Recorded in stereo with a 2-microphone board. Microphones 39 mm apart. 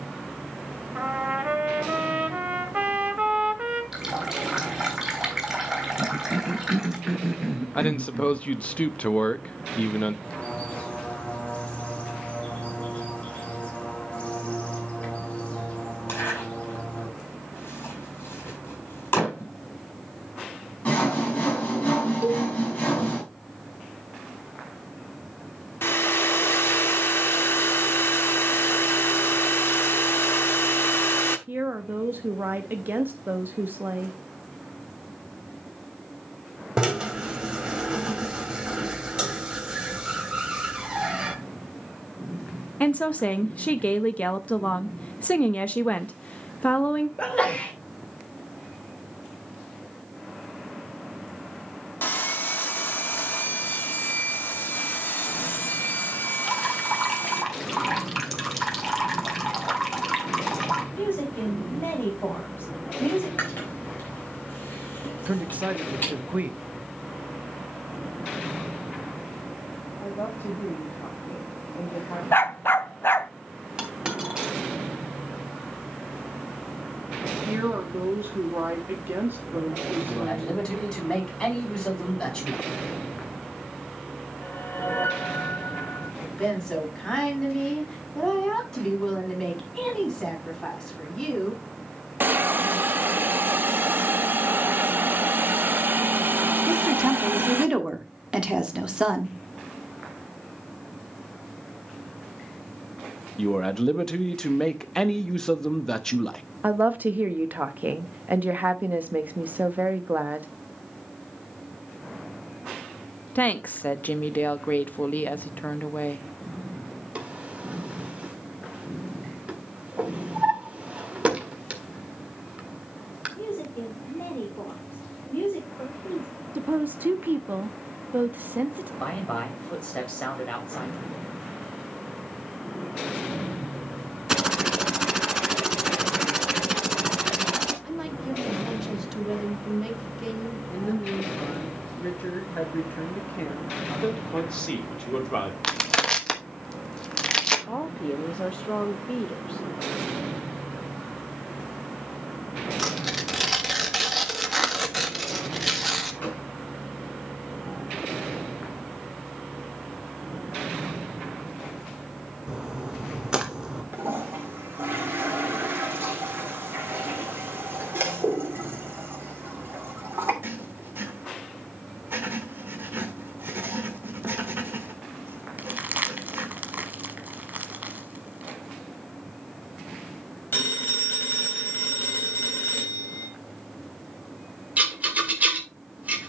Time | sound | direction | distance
0.9 | a trumpet | 35° right (ahead or behind) | 1.6 m
3.9 | a running tap | 15° right (ahead or behind) | 3 m
6.0 | a cough | 10° right (ahead or behind) | 0.9 m
7.8 | a man speaking | 30° left (ahead or behind) | 0.6 m
10.2 | a bird | 30° left (ahead or behind) | 2.5 m
16.1 | a zipper | 60° left (ahead or behind) | 6 m
20.9 | sawing | 35° left (ahead or behind) | 4.5 m
22.2 | a cowbell | 55° right (ahead or behind) | 1.6 m
25.8 | a hair dryer | 70° left (ahead or behind) | 0.7 m
31.5 | a woman speaking | 60° right (ahead or behind) | 0.7 m
36.8 | a drill | 20° right (ahead or behind) | 1.7 m
42.8 | a woman speaking | 35° left (ahead or behind) | 0.6 m
47.2 | a sneeze | 30° left (ahead or behind) | 2.5 m
52.0 | sawing | 55° left (ahead or behind) | 0.9 m
56.4 | dripping | centre (ahead or behind) | 2.0 m
60.9 | a woman speaking | 55° left (ahead or behind) | 5 m
63.4 | chewing | 50° left (ahead or behind) | 4.5 m
65.2 | a man speaking | 45° right (ahead or behind) | 0.6 m
70.0 | a woman speaking | 55° left (ahead or behind) | 1.6 m
72.3 | a dog barking | 65° left (ahead or behind) | 0.6 m
73.8 | a dropped coin | 20° right (ahead or behind) | 3 m
77.5 | a woman speaking | 65° right (ahead or behind) | 1.2 m
80.0 | a man speaking | 25° left (ahead or behind) | 6 m
84.4 | a whoosh | 60° left (ahead or behind) | 2 m
86.2 | a woman speaking | 15° left (ahead or behind) | 5 m
92.2 | a hiss | 55° right (ahead or behind) | 0.6 m
96.7 | a woman speaking | 25° right (ahead or behind) | 1.4 m
103.4 | a man speaking | 10° left (ahead or behind) | 0.6 m
106.6 | a woman speaking | 50° right (ahead or behind) | 0.8 m
113.3 | a woman speaking | 45° left (ahead or behind) | 0.6 m
117.2 | a drawer | 30° right (ahead or behind) | 1.5 m
123.4 | a woman speaking | 55° left (ahead or behind) | 2.5 m
126.5 | a woman speaking | 55° right (ahead or behind) | 0.8 m
129.0 | a man speaking | 25° left (ahead or behind) | 4 m
134.3 | typing on a keyboard | 10° right (ahead or behind) | 1.3 m
137.8 | a woman speaking | 15° right (ahead or behind) | 1.9 m
140.7 | a woman speaking | 45° left (ahead or behind) | 1.0 m
143.9 | a man speaking | 20° left (ahead or behind) | 2.5 m
145.6 | crushing | 20° left (ahead or behind) | 1.1 m
147.7 | a woman speaking | 25° left (ahead or behind) | 0.6 m
152.8 | tearing paper | centre (ahead or behind) | 1.4 m
156.2 | a gunshot | 45° left (ahead or behind) | 4.5 m
162.5 | a splash | 20° right (ahead or behind) | 2 m
163.9 | a toilet flushing | 70° right (ahead or behind) | 2.5 m
170.4 | writing | 65° right (ahead or behind) | 1.4 m
175.6 | crumpling | 45° right (ahead or behind) | 0.9 m
180.5 | a phone ringing | 65° left (ahead or behind) | 3.5 m
184.8 | a rattle | 40° right (ahead or behind) | 1.9 m